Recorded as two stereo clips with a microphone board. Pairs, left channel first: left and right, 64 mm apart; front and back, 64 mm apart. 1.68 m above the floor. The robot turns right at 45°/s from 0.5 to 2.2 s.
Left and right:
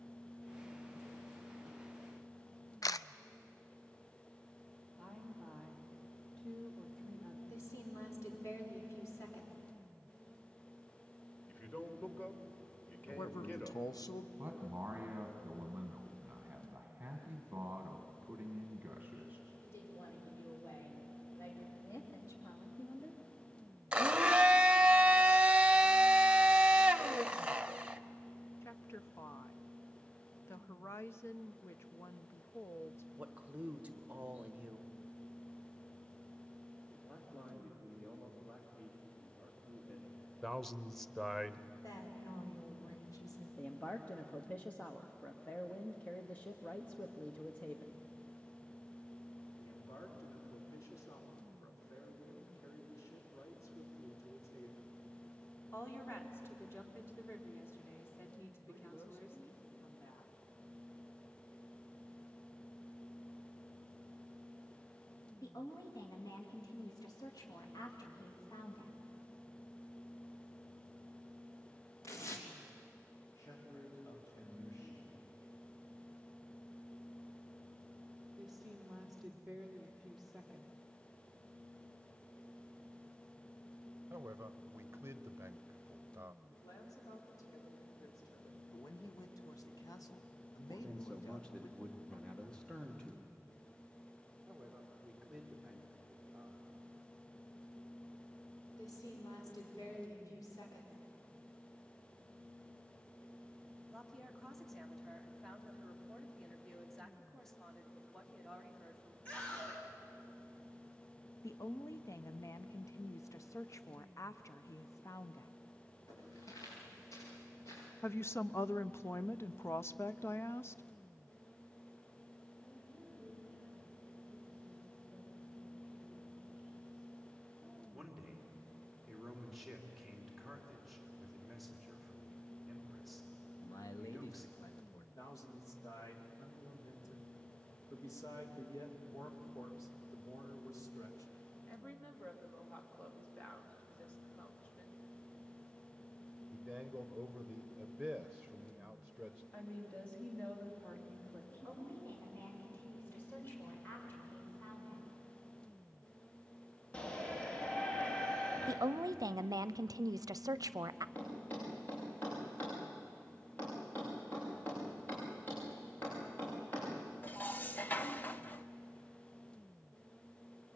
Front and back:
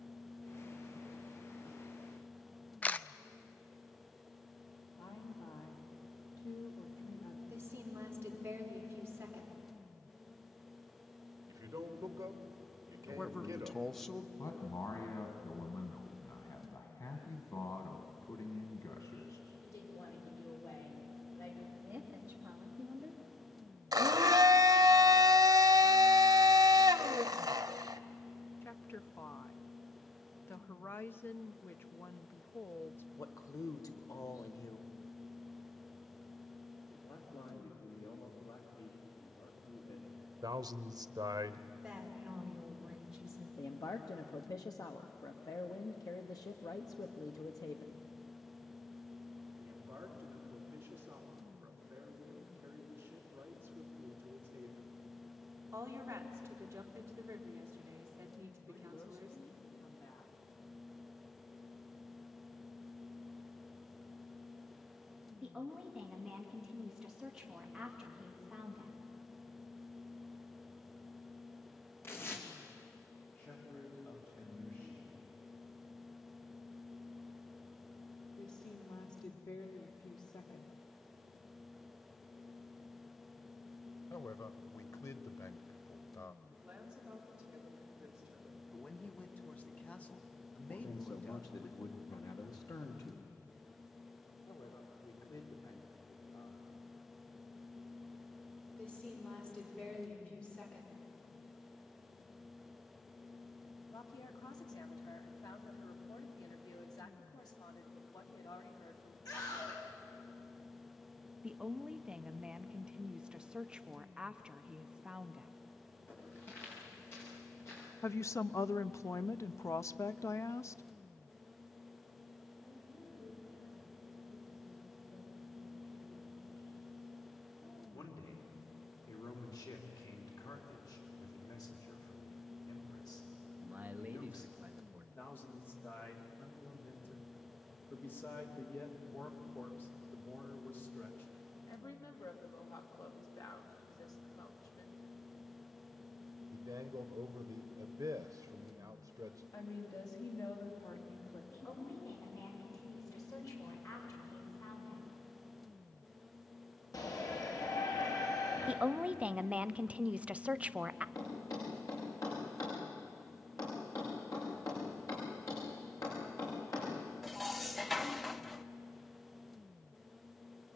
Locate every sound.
2.8 s a camera shutter: 65° left, 0.5 m
5.0 s a woman speaking: 10° left, 1.5 m
7.5 s a woman speaking: 125° left, 4.5 m
11.5 s a man speaking: 150° left, 2.5 m
13.1 s a man speaking: 85° left, 1.1 m
14.4 s a man speaking: 30° right, 2 m
19.6 s a woman speaking: 40° left, 6 m
21.8 s a woman speaking: 115° left, 3.5 m
23.9 s a blender: 165° right, 0.8 m
28.6 s a woman speaking: 50° left, 0.8 m
33.2 s a man speaking: 25° right, 1.3 m
36.9 s a man speaking: 15° left, 3 m
40.4 s a man speaking: 175° left, 1.0 m
41.8 s a woman speaking: 100° left, 4.5 m
43.6 s a man speaking: 20° left, 1.1 m
49.6 s a man speaking: 120° left, 5 m
55.7 s a woman speaking: 130° left, 3.5 m
58.7 s a woman speaking: 40° left, 2.5 m
65.4 s a woman speaking: 100° left, 2.5 m
72.0 s tearing paper: 50° left, 3.5 m
73.3 s a man speaking: 55° left, 4.5 m
78.4 s a woman speaking: 5° right, 1.4 m
84.1 s a man speaking: 40° right, 1.0 m
86.4 s a woman speaking: 105° left, 5.5 m
88.7 s a man speaking: 70° left, 1.9 m
90.7 s a man speaking: 15° left, 1.5 m
94.5 s a man speaking: 5° right, 2.5 m
98.8 s a woman speaking: 75° left, 6 m
103.9 s a woman speaking: 5° left, 2 m
109.2 s a scream: 20° left, 7 m
111.4 s a woman speaking: 105° left, 0.7 m
116.1 s footsteps: 60° left, 9.5 m; by 117.9 s 50° left, 9 m
118.0 s a woman speaking: 40° left, 0.6 m
122.6 s a woman speaking: 25° right, 7 m
127.9 s a man speaking: straight ahead, 3 m
133.6 s a man speaking: 115° left, 1.0 m
135.2 s a man speaking: 60° left, 3 m
141.7 s a woman speaking: 25° left, 2.5 m
146.5 s a man speaking: 175° left, 1.0 m
149.5 s a woman speaking: 20° left, 4 m
151.5 s a woman speaking: 30° left, 6.5 m
156.9 s a shout: 15° left, 3 m
158.7 s a woman speaking: 110° right, 0.5 m
161.2 s a thud: 30° left, 7.5 m
167.2 s dishes clattering: 90° left, 0.7 m